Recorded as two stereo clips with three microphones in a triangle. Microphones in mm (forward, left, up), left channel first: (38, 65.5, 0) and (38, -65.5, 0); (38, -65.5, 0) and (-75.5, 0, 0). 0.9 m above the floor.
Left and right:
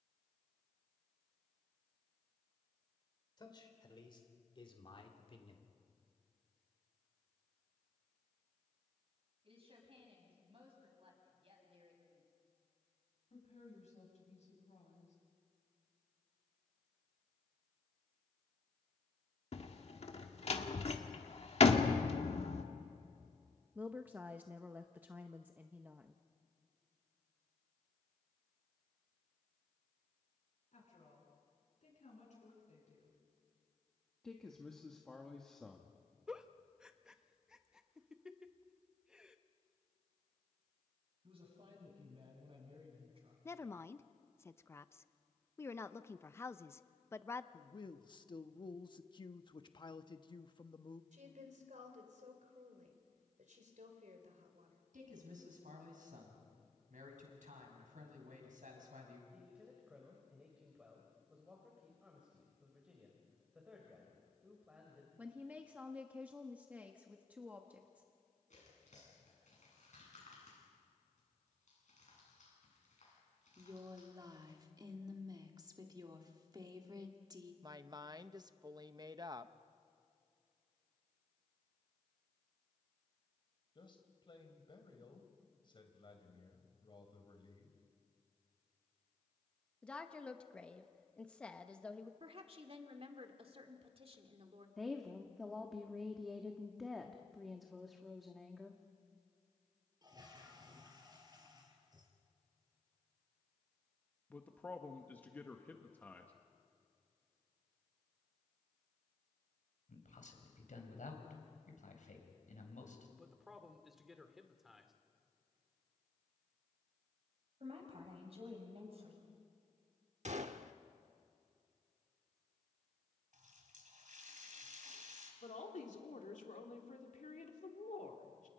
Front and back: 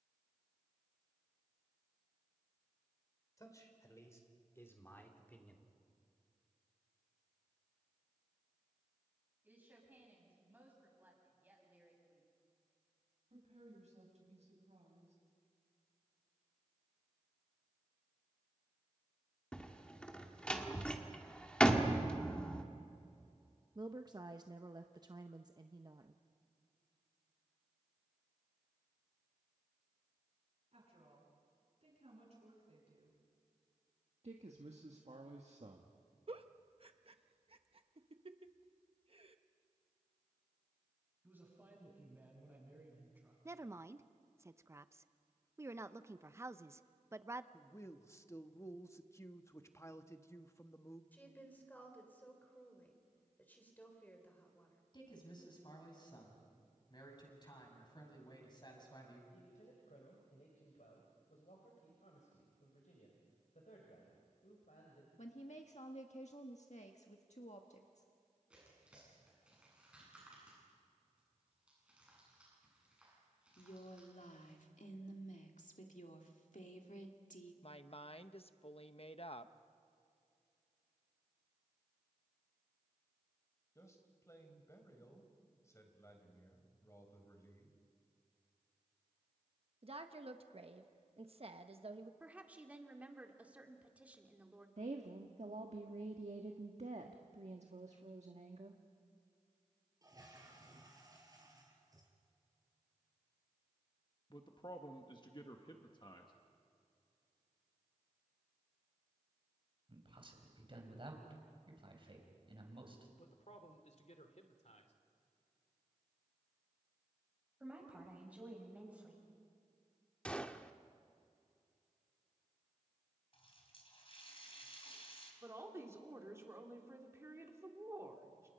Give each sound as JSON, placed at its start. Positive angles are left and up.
{"t": 3.4, "sound": "a man speaking", "azimuth_deg": 35, "distance_m": 4.0}
{"t": 9.4, "sound": "a woman speaking", "azimuth_deg": -135, "distance_m": 7.0}
{"t": 13.3, "sound": "a woman speaking", "azimuth_deg": 120, "distance_m": 7.5}
{"t": 19.5, "sound": "a door slam", "azimuth_deg": 50, "distance_m": 1.7}
{"t": 23.8, "sound": "a woman speaking", "azimuth_deg": -160, "distance_m": 0.8}
{"t": 30.7, "sound": "a woman speaking", "azimuth_deg": 115, "distance_m": 9.5}
{"t": 34.2, "sound": "a man speaking", "azimuth_deg": 175, "distance_m": 1.6}
{"t": 36.3, "sound": "a giggle", "azimuth_deg": -175, "distance_m": 0.9}
{"t": 41.2, "sound": "a man speaking", "azimuth_deg": -135, "distance_m": 6.0}
{"t": 43.5, "sound": "a woman speaking", "azimuth_deg": 125, "distance_m": 0.7}
{"t": 47.5, "sound": "a man speaking", "azimuth_deg": 35, "distance_m": 1.1}
{"t": 51.1, "sound": "a woman speaking", "azimuth_deg": -105, "distance_m": 4.0}
{"t": 54.9, "sound": "a man speaking", "azimuth_deg": -85, "distance_m": 6.5}
{"t": 59.3, "sound": "a man speaking", "azimuth_deg": -10, "distance_m": 4.0}
{"t": 65.2, "sound": "a woman speaking", "azimuth_deg": -15, "distance_m": 1.4}
{"t": 68.5, "sound": "tearing paper", "azimuth_deg": 70, "distance_m": 9.5}
{"t": 73.6, "sound": "a woman speaking", "azimuth_deg": -35, "distance_m": 2.5}
{"t": 77.6, "sound": "a woman speaking", "azimuth_deg": -40, "distance_m": 0.9}
{"t": 83.8, "sound": "a man speaking", "azimuth_deg": 35, "distance_m": 4.0}
{"t": 89.8, "sound": "a woman speaking", "azimuth_deg": 170, "distance_m": 1.1}
{"t": 92.2, "sound": "a woman speaking", "azimuth_deg": -130, "distance_m": 2.0}
{"t": 94.8, "sound": "a woman speaking", "azimuth_deg": 180, "distance_m": 1.4}
{"t": 100.0, "sound": "a toilet flushing", "azimuth_deg": -150, "distance_m": 3.5}
{"t": 104.3, "sound": "a man speaking", "azimuth_deg": 15, "distance_m": 1.4}
{"t": 109.9, "sound": "a man speaking", "azimuth_deg": 100, "distance_m": 4.5}
{"t": 113.2, "sound": "a man speaking", "azimuth_deg": 0, "distance_m": 2.0}
{"t": 117.6, "sound": "a woman speaking", "azimuth_deg": -130, "distance_m": 6.5}
{"t": 120.2, "sound": "a gunshot", "azimuth_deg": -110, "distance_m": 0.9}
{"t": 123.3, "sound": "a running tap", "azimuth_deg": -75, "distance_m": 3.5}
{"t": 125.4, "sound": "a woman speaking", "azimuth_deg": 80, "distance_m": 3.0}